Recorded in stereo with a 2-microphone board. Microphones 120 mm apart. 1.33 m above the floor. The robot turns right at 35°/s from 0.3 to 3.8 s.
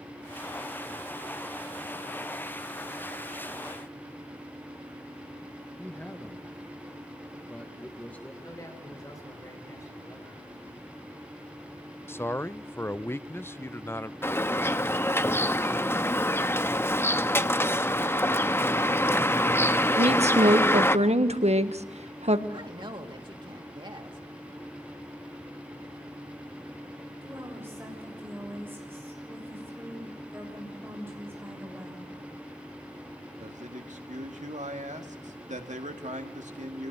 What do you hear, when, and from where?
5.8 s a man speaking: 15° left (ahead or behind), 1.7 m
8.4 s a man speaking: 25° left (ahead or behind), 5 m
12.1 s a man speaking: 20° left (ahead or behind), 0.6 m
14.2 s a bird: 20° left (ahead or behind), 0.7 m
20.0 s a woman speaking: 60° right (ahead or behind), 1.5 m
22.5 s a woman speaking: 40° right (ahead or behind), 2.5 m
27.2 s a woman speaking: 20° right (ahead or behind), 7 m
33.4 s a man speaking: 75° right (ahead or behind), 2 m